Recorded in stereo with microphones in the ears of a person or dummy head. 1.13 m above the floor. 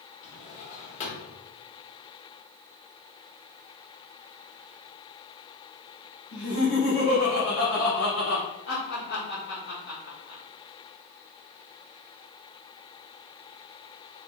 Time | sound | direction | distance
0.2 | a drawer | 40° left (ahead or behind) | 0.9 m
6.3 | laughter | 85° left | 1.5 m
8.7 | laughter | 55° left (ahead or behind) | 1.4 m